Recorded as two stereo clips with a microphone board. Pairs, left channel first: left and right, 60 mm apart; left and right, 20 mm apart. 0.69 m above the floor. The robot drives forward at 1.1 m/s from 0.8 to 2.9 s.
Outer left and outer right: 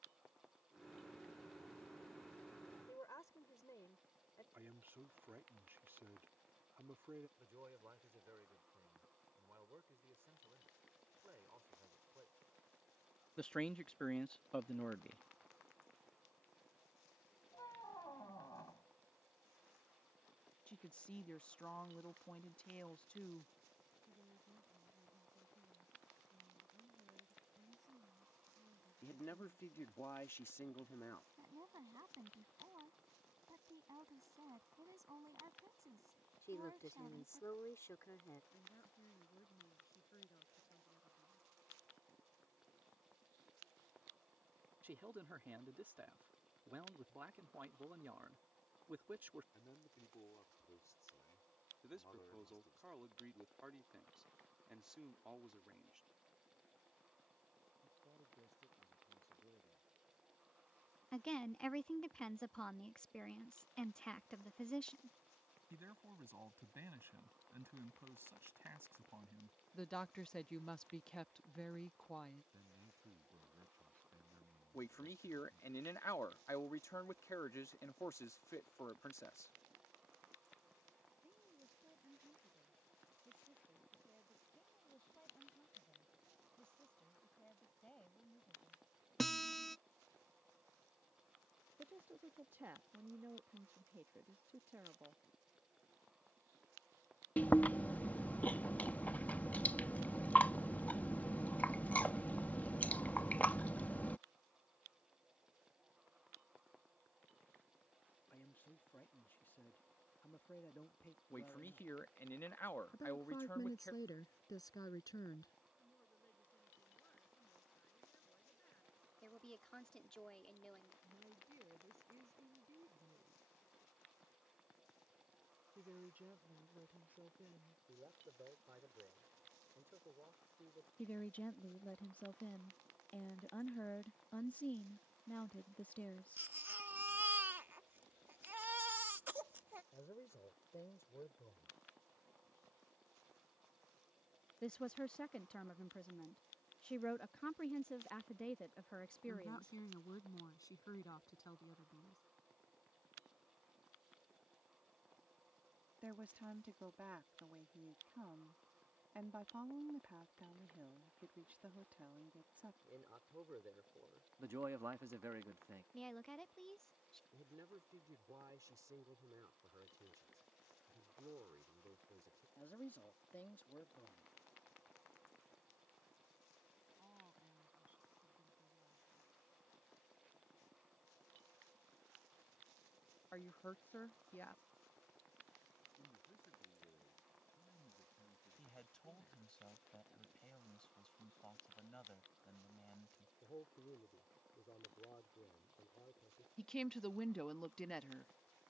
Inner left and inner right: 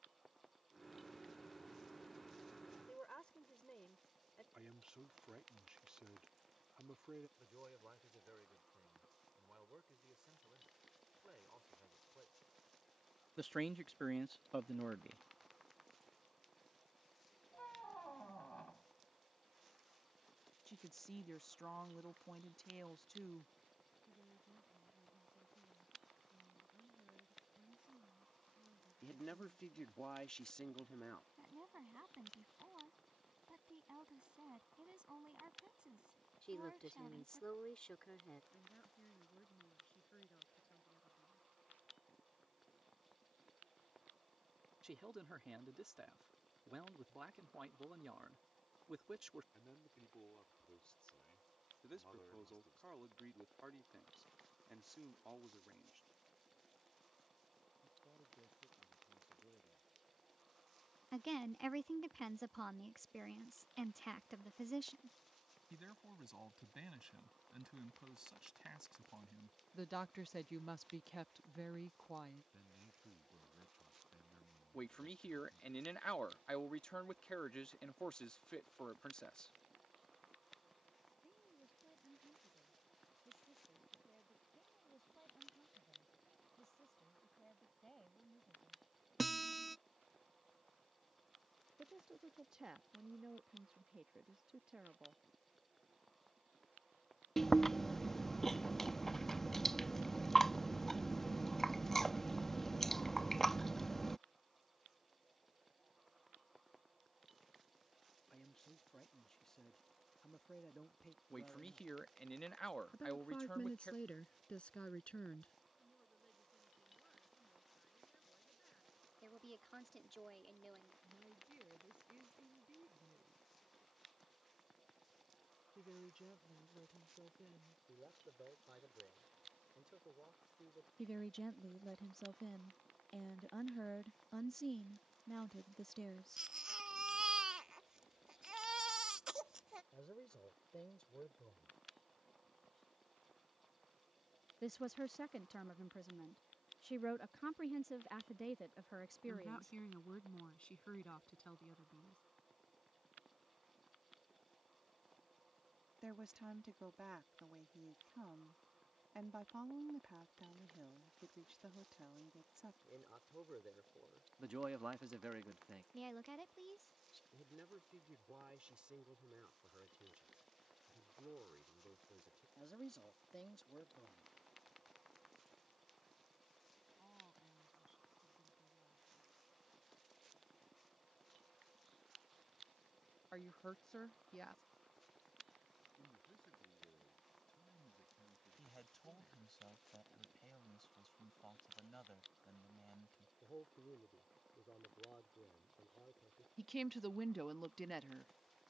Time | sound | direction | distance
2.9 | a woman speaking | 60° left (ahead or behind) | ?
4.5 | a man speaking | 35° right (ahead or behind) | ?
7.4 | a man speaking | 40° right (ahead or behind) | ?
13.4 | a man speaking | 15° left (ahead or behind) | ?
17.5 | a squeak | 80° left | ?
20.7 | a woman speaking | 20° left (ahead or behind) | ?
24.1 | a woman speaking | 75° right (ahead or behind) | ?
29.0 | a man speaking | 45° left (ahead or behind) | ?
31.4 | a woman speaking | 65° right (ahead or behind) | ?
36.4 | a woman speaking | 50° left (ahead or behind) | ?
38.5 | a woman speaking | 75° left (ahead or behind) | ?
44.8 | a man speaking | 30° right (ahead or behind) | ?
49.5 | a man speaking | 60° left (ahead or behind) | ?
51.8 | a man speaking | 10° right (ahead or behind) | ?
57.8 | a man speaking | 70° right (ahead or behind) | ?
61.1 | a woman speaking | 15° left (ahead or behind) | ?
65.7 | a man speaking | 40° right (ahead or behind) | ?
69.7 | a woman speaking | 10° left (ahead or behind) | ?
72.5 | a man speaking | 70° right (ahead or behind) | ?
74.7 | a man speaking | 55° left (ahead or behind) | ?
81.2 | a woman speaking | 25° right (ahead or behind) | ?
84.5 | a woman speaking | 15° left (ahead or behind) | ?
89.2 | a guitar | 5° left (ahead or behind) | ?
91.8 | a woman speaking | 35° right (ahead or behind) | ?
97.4 | chewing | 25° left (ahead or behind) | ?
108.3 | a man speaking | 30° left (ahead or behind) | ?
111.3 | a man speaking | 35° left (ahead or behind) | ?
112.9 | a woman speaking | 80° left | ?
115.8 | a woman speaking | 35° left (ahead or behind) | ?
119.2 | a woman speaking | 10° left (ahead or behind) | ?
121.0 | a woman speaking | 55° right (ahead or behind) | ?
125.8 | a woman speaking | 30° right (ahead or behind) | ?
127.9 | a man speaking | 40° right (ahead or behind) | ?
131.0 | a woman speaking | 25° left (ahead or behind) | ?
136.4 | a baby crying | 35° right (ahead or behind) | ?
139.9 | a man speaking | 50° left (ahead or behind) | ?
144.6 | a woman speaking | 15° left (ahead or behind) | ?
149.3 | a woman speaking | 75° left (ahead or behind) | ?
156.0 | a woman speaking | 25° right (ahead or behind) | ?
162.8 | a man speaking | 35° right (ahead or behind) | ?
164.4 | a man speaking | 45° right (ahead or behind) | ?
165.9 | a woman speaking | 10° left (ahead or behind) | ?
167.3 | a man speaking | 70° right (ahead or behind) | ?
172.6 | a man speaking | 30° left (ahead or behind) | ?
177.0 | a woman speaking | 25° right (ahead or behind) | ?
183.3 | a woman speaking | 30° left (ahead or behind) | ?
186.0 | a man speaking | 35° left (ahead or behind) | ?
188.6 | a man speaking | 15° left (ahead or behind) | ?
193.4 | a man speaking | 60° left (ahead or behind) | ?
196.6 | a woman speaking | 10° left (ahead or behind) | ?